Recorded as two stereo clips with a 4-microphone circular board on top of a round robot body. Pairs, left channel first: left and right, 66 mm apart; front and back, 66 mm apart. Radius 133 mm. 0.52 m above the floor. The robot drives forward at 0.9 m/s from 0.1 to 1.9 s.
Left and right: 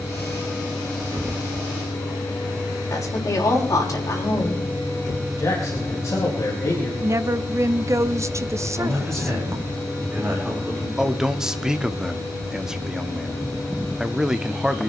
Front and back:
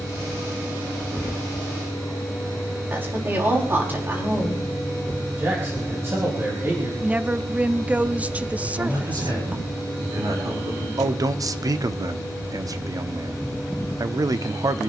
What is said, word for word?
That's what they all thought about. Oh, Jackson and Settle Bear ate your Never Rim goes to the surface. Oh, don't speak of them, answered the young man. I really can hardly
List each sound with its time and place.
2.9 s a woman speaking: 120° left, 5.5 m
5.4 s a man speaking: 130° left, 4.5 m
7.0 s a woman speaking: 115° right, 0.9 m
8.6 s a man speaking: straight behind, 6.5 m
11.0 s a man speaking: 170° right, 1.1 m